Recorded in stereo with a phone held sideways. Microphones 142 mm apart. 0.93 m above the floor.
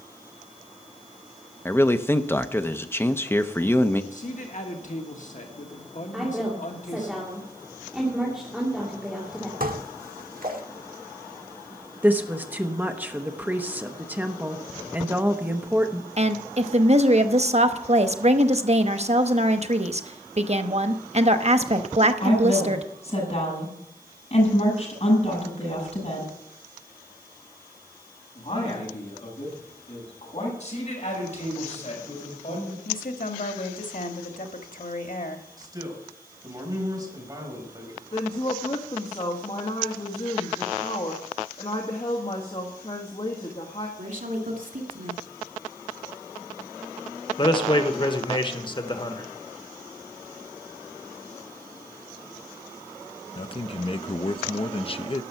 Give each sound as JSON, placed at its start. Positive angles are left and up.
{"t": 1.6, "sound": "a man speaking", "side_deg": 15, "distance_m": 0.6}
{"t": 4.1, "sound": "a man speaking", "side_deg": 60, "distance_m": 1.3}
{"t": 6.1, "sound": "a woman speaking", "side_deg": -5, "distance_m": 2.5}
{"t": 9.6, "sound": "dishes clattering", "side_deg": -85, "distance_m": 1.5}
{"t": 12.0, "sound": "a woman speaking", "side_deg": -10, "distance_m": 0.9}
{"t": 16.2, "sound": "a woman speaking", "side_deg": -45, "distance_m": 0.9}
{"t": 22.2, "sound": "a woman speaking", "side_deg": 45, "distance_m": 7.0}
{"t": 28.4, "sound": "a man speaking", "side_deg": 45, "distance_m": 7.5}
{"t": 30.6, "sound": "a man speaking", "side_deg": 50, "distance_m": 6.0}
{"t": 32.9, "sound": "a woman speaking", "side_deg": 75, "distance_m": 1.4}
{"t": 35.6, "sound": "a man speaking", "side_deg": -25, "distance_m": 4.5}
{"t": 38.1, "sound": "a woman speaking", "side_deg": 45, "distance_m": 1.7}
{"t": 44.0, "sound": "a woman speaking", "side_deg": -70, "distance_m": 2.5}
{"t": 47.4, "sound": "a man speaking", "side_deg": 35, "distance_m": 1.0}
{"t": 53.4, "sound": "a man speaking", "side_deg": 40, "distance_m": 0.5}